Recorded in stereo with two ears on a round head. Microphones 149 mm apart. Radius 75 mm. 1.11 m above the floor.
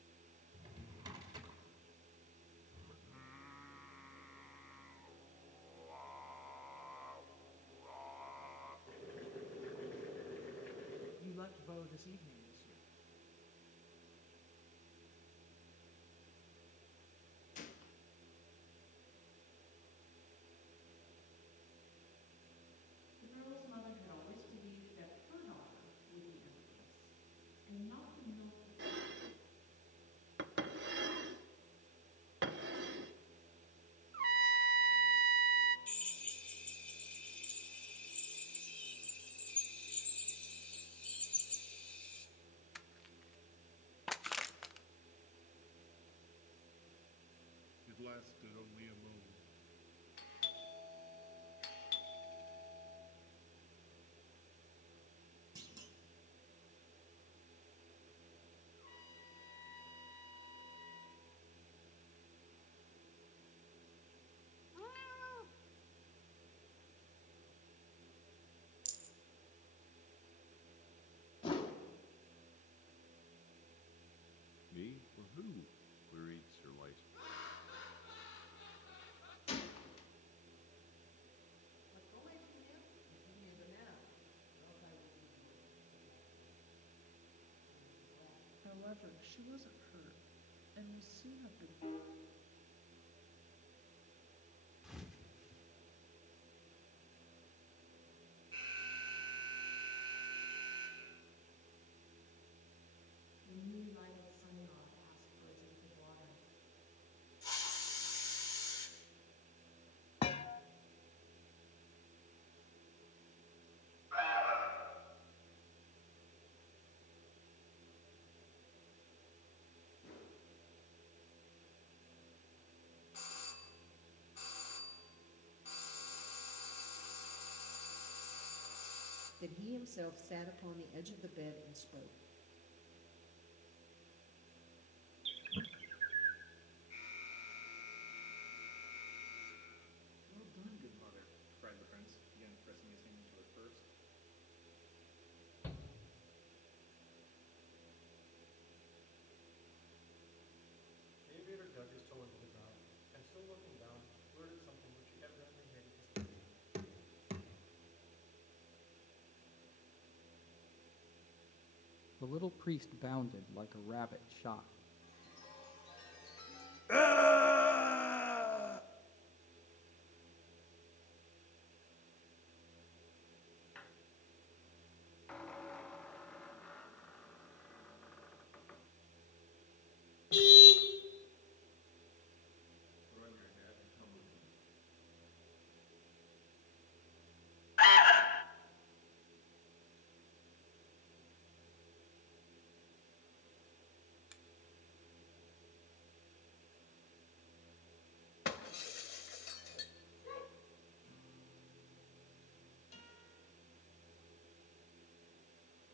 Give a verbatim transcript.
You left Vaux this evening, monsieur. The girl's mother had always believed that her daughter would be empress, and not the milk. It lasted only a moment. Me or who? Queried Sir White. Pas de problème, Seigneur. Je suis venu de même. Donc I will give you the letter. However, she wasn't hurt, and would soon have been. The newly lighted sun god asked for a drink of water. Then he himself sat upon the edge of the bed and spoke. Well done, good mother, cried the prince, again pressing his hand into her purse. The aviator dug his toe into the ground, and still looking down, blurted something which he evidently hated to speak. The little priest bounded like a rabbit shot. Ah! Put on your hat and come with me.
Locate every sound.
0.5 s a drawer: 25° right (ahead or behind), 2.5 m
3.0 s singing: centre (ahead or behind), 2.5 m
8.9 s boiling: 10° left (ahead or behind), 10 m
11.2 s a woman speaking: 15° left (ahead or behind), 1.5 m
17.6 s a gunshot: 50° left (ahead or behind), 1.1 m
23.2 s a woman speaking: 65° left (ahead or behind), 9.5 m
28.8 s dishes clattering: 75° right (ahead or behind), 1.1 m
34.1 s a trumpet: 55° right (ahead or behind), 0.5 m
35.9 s a drill: 10° left (ahead or behind), 1.8 m
42.8 s crushing: centre (ahead or behind), 0.7 m
47.9 s a man speaking: 65° right (ahead or behind), 1.2 m
50.2 s a doorbell: 65° left (ahead or behind), 2.5 m
55.5 s a clunk: 25° right (ahead or behind), 1.9 m
58.8 s a trumpet: 50° left (ahead or behind), 9 m
64.7 s a cat meowing: 10° left (ahead or behind), 1.2 m
68.8 s a rattle: 30° right (ahead or behind), 0.9 m
71.4 s a whoosh: 30° left (ahead or behind), 2 m
74.7 s a man speaking: 75° left (ahead or behind), 0.6 m
77.1 s laughter: 75° left (ahead or behind), 3.5 m
79.5 s a gunshot: 35° left (ahead or behind), 1.9 m
81.9 s a woman speaking: 65° left (ahead or behind), 8.5 m
88.6 s a woman speaking: 70° right (ahead or behind), 1.8 m
91.8 s a piano: 40° left (ahead or behind), 6 m
94.8 s a thud: 5° right (ahead or behind), 1.4 m
98.5 s an alarm: 30° right (ahead or behind), 1.7 m
103.5 s a woman speaking: 85° left, 10 m
107.4 s a hiss: 25° left (ahead or behind), 3.5 m
110.2 s a thud: 35° left (ahead or behind), 0.7 m
114.1 s an alarm: 15° right (ahead or behind), 10 m
120.0 s a whoosh: 75° left (ahead or behind), 7.5 m
123.1 s a doorbell: 40° left (ahead or behind), 2.5 m
129.4 s a woman speaking: 45° right (ahead or behind), 1.5 m
135.2 s a bird: 40° right (ahead or behind), 0.6 m
136.9 s an alarm: 35° left (ahead or behind), 3 m
140.3 s a man speaking: 50° right (ahead or behind), 2.5 m
145.6 s a shout: 15° left (ahead or behind), 4.5 m
151.3 s a man speaking: 10° left (ahead or behind), 6 m
156.2 s knocking: 35° right (ahead or behind), 1.2 m
162.2 s a man speaking: 25° left (ahead or behind), 0.7 m
165.0 s a chime: 30° left (ahead or behind), 6.5 m
166.9 s a shout: 10° left (ahead or behind), 1.8 m
173.8 s a squeak: 5° left (ahead or behind), 0.5 m
180.3 s a car horn: 70° left (ahead or behind), 3 m
183.1 s a man speaking: 60° left (ahead or behind), 9.5 m
187.8 s an alarm: 50° left (ahead or behind), 0.7 m
194.3 s a finger snap: 5° right (ahead or behind), 1.5 m
198.4 s breaking glass: 65° left (ahead or behind), 1.6 m
201.0 s a guitar: 75° left (ahead or behind), 7.5 m
202.9 s a guitar: 45° left (ahead or behind), 5 m